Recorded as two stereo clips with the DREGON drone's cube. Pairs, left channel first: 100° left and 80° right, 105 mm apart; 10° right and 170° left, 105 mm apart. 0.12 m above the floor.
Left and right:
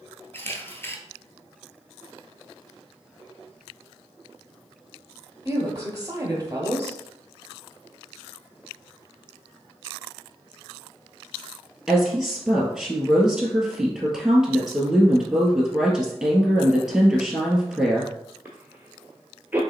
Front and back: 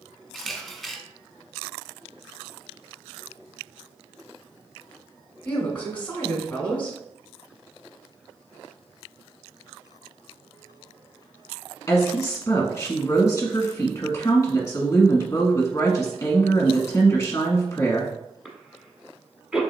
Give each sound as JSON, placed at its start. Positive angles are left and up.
{"t": 0.3, "sound": "a camera shutter", "azimuth_deg": 70, "distance_m": 0.7}
{"t": 5.5, "sound": "a woman speaking", "azimuth_deg": -70, "distance_m": 1.2}
{"t": 11.9, "sound": "a woman speaking", "azimuth_deg": 5, "distance_m": 1.3}
{"t": 18.4, "sound": "a cough", "azimuth_deg": -120, "distance_m": 1.2}